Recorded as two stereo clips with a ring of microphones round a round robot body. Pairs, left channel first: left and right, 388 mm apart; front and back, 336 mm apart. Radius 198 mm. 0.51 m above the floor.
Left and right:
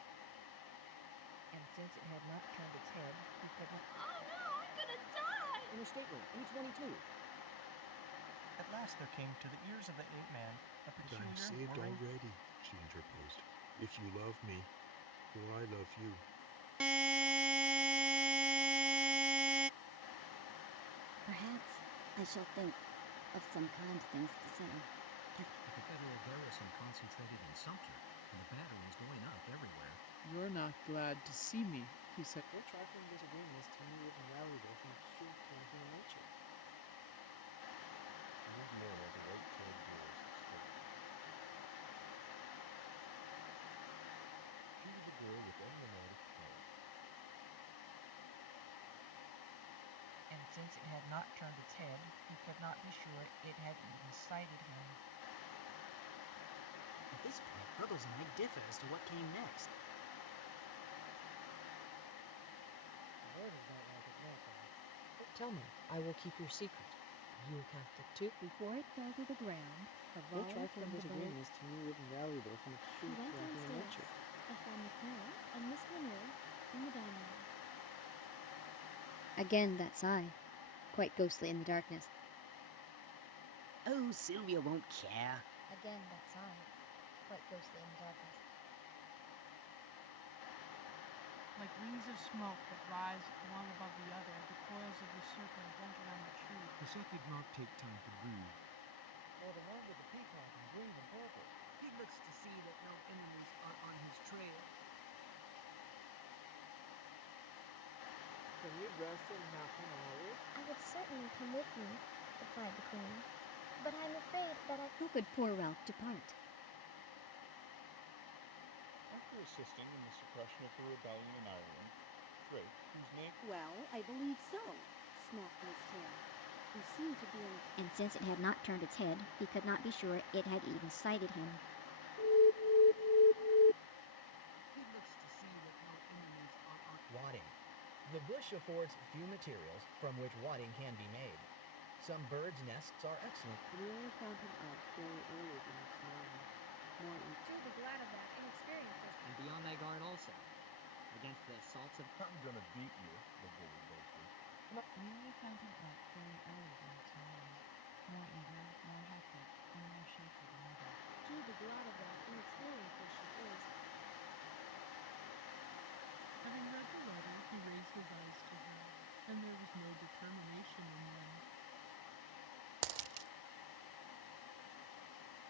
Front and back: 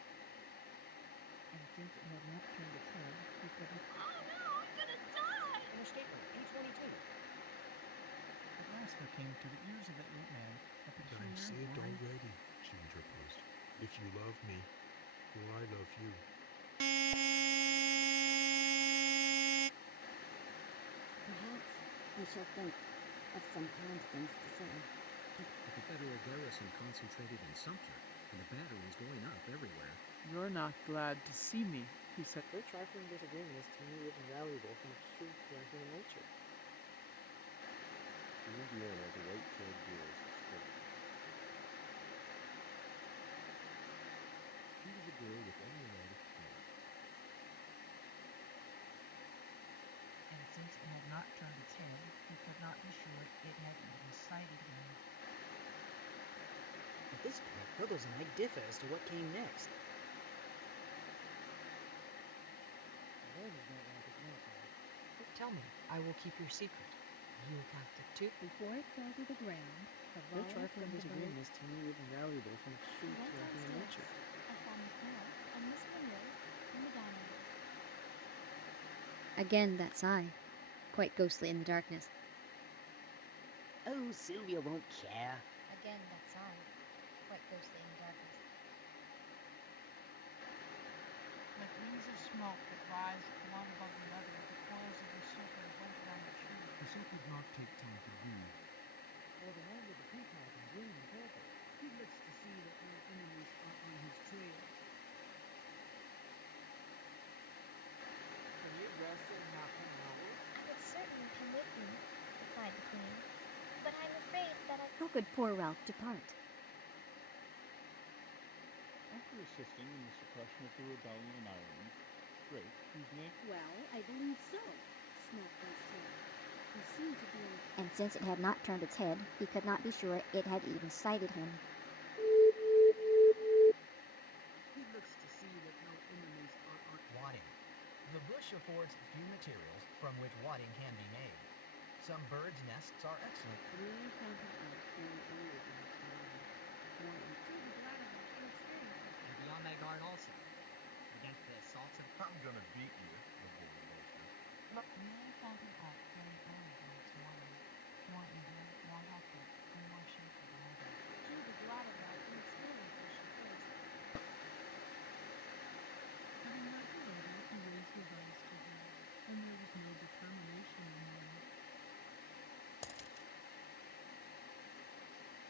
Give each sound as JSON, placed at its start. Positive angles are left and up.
{"t": 1.5, "sound": "a woman speaking", "azimuth_deg": -75}
{"t": 3.9, "sound": "a woman speaking", "azimuth_deg": 175}
{"t": 5.7, "sound": "a man speaking", "azimuth_deg": -10}
{"t": 8.6, "sound": "a man speaking", "azimuth_deg": -115}
{"t": 11.0, "sound": "a man speaking", "azimuth_deg": -40}
{"t": 16.8, "sound": "a buzzer", "azimuth_deg": -175}
{"t": 21.2, "sound": "a woman speaking", "azimuth_deg": -70}
{"t": 25.7, "sound": "a man speaking", "azimuth_deg": 60}
{"t": 30.2, "sound": "a woman speaking", "azimuth_deg": 75}
{"t": 32.5, "sound": "a man speaking", "azimuth_deg": 85}
{"t": 38.5, "sound": "a man speaking", "azimuth_deg": 85}
{"t": 44.8, "sound": "a man speaking", "azimuth_deg": -75}
{"t": 50.3, "sound": "a woman speaking", "azimuth_deg": -55}
{"t": 57.1, "sound": "a man speaking", "azimuth_deg": 120}
{"t": 63.2, "sound": "a man speaking", "azimuth_deg": -100}
{"t": 65.3, "sound": "a woman speaking", "azimuth_deg": 165}
{"t": 68.4, "sound": "a woman speaking", "azimuth_deg": -35}
{"t": 70.3, "sound": "a man speaking", "azimuth_deg": 25}
{"t": 73.1, "sound": "a woman speaking", "azimuth_deg": 15}
{"t": 79.4, "sound": "a woman speaking", "azimuth_deg": 145}
{"t": 83.8, "sound": "a man speaking", "azimuth_deg": -90}
{"t": 85.7, "sound": "a woman speaking", "azimuth_deg": 170}
{"t": 91.6, "sound": "a woman speaking", "azimuth_deg": 0}
{"t": 96.8, "sound": "a man speaking", "azimuth_deg": -40}
{"t": 99.4, "sound": "a man speaking", "azimuth_deg": -75}
{"t": 101.8, "sound": "a man speaking", "azimuth_deg": -70}
{"t": 108.6, "sound": "a woman speaking", "azimuth_deg": 170}
{"t": 110.5, "sound": "a woman speaking", "azimuth_deg": 10}
{"t": 115.0, "sound": "a woman speaking", "azimuth_deg": 110}
{"t": 119.1, "sound": "a man speaking", "azimuth_deg": -90}
{"t": 123.4, "sound": "a woman speaking", "azimuth_deg": 0}
{"t": 127.8, "sound": "a woman speaking", "azimuth_deg": 70}
{"t": 132.2, "sound": "an alarm", "azimuth_deg": 70}
{"t": 134.8, "sound": "a man speaking", "azimuth_deg": 55}
{"t": 137.1, "sound": "a man speaking", "azimuth_deg": -20}
{"t": 143.7, "sound": "a woman speaking", "azimuth_deg": 10}
{"t": 147.4, "sound": "a woman speaking", "azimuth_deg": -55}
{"t": 149.2, "sound": "a man speaking", "azimuth_deg": -15}
{"t": 152.2, "sound": "a man speaking", "azimuth_deg": 165}
{"t": 154.9, "sound": "a woman speaking", "azimuth_deg": 20}
{"t": 161.2, "sound": "a woman speaking", "azimuth_deg": 25}
{"t": 166.4, "sound": "a woman speaking", "azimuth_deg": -50}
{"t": 172.8, "sound": "a dropped coin", "azimuth_deg": -75}